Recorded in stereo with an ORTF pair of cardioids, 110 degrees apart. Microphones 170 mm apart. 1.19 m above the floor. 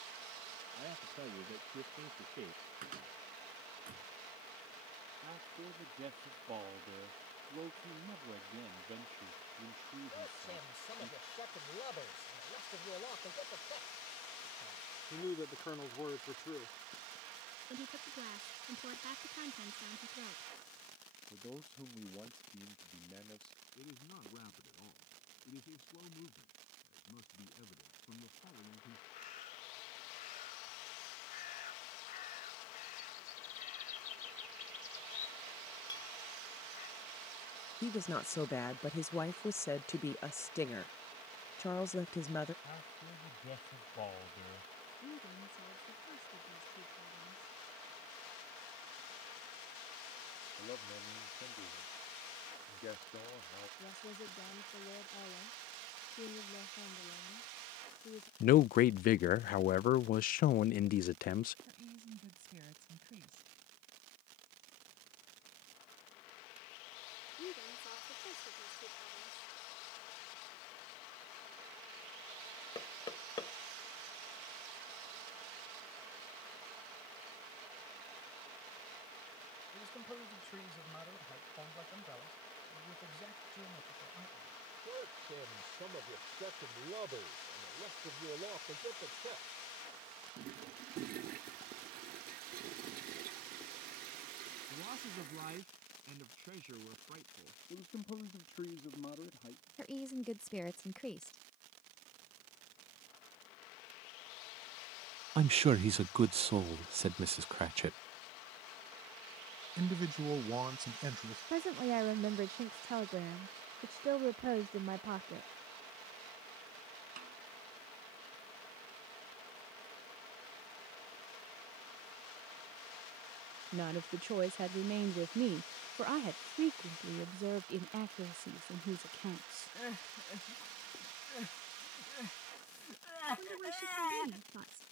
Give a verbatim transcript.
I have to tell you that she appears to shape. After the death of Balder, Loki never again ventures to intrude himself. Him, some of your sharpened lubbers, and the rest of you will off and get the text. He knew that the Colonel's words were true. Then he took the glass and poured half the contents down his throat. For those whom we once deemed to be menace, it is not rapid at all. It is a slow movement, as must be evident from the following conclusion. He was not so bad, but his wife was said to be a stinger. Charles left his mother after the death of Balder. England serves the first of these two kingdoms. I love memory tenderly. And Gaston, how... Thus was it done for Lord Ola, King of Northumberland. Was... No great vigor, however, was shown in these attempts. Her ease and good spirits increased. England solves the first of these two kingdoms. It was composed of trees of moderate height formed like umbrellas, with exact geometrical outline. Work him, some of your second lovers, and the rest of you aloft and get the text. The losses of life and of treasure were frightful. It was composed of trees of moderate height. Her ease and good spirits increased. I'm sure he's a good soul, said Missus Cratchit. Individual wants and interests. Presently I remembered Chink's telegram, which still reposed in my pocket. None of the choice had remained with me, for I had frequently observed inaccuracies in his accounts. I wonder where she can be, thought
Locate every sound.
0.8 s a man speaking: 65° right
2.8 s a cupboard door: 60° right
5.2 s a man speaking: 40° right
10.1 s a man speaking: 35° left
15.1 s a man speaking: 20° left
17.7 s a woman speaking: 50° right
21.3 s a man speaking: 5° left
23.8 s a man speaking: 55° left
29.1 s a bird: 55° left
35.9 s a clink: 25° left
37.8 s a woman speaking: 15° left
42.6 s a man speaking: 45° left
45.0 s a woman speaking: 45° left
50.6 s a man speaking: 65° left
53.8 s a woman speaking: 45° left
58.4 s a man speaking: 60° left
61.7 s a woman speaking: 60° right
67.4 s a woman speaking: 60° left
72.8 s knocking: 25° left
79.7 s a man speaking: 5° left
84.8 s a man speaking: 35° right
90.4 s a toilet flushing: 65° right
94.7 s a man speaking: 60° right
97.7 s a man speaking: 40° left
99.8 s a woman speaking: 5° left
105.3 s a man speaking: 35° right
109.8 s a man speaking: 25° right
111.5 s a woman speaking: 65° right
117.2 s a snare drum: 60° right
123.7 s a woman speaking: 65° right
129.8 s crying: 10° left
133.4 s a woman speaking: 55° right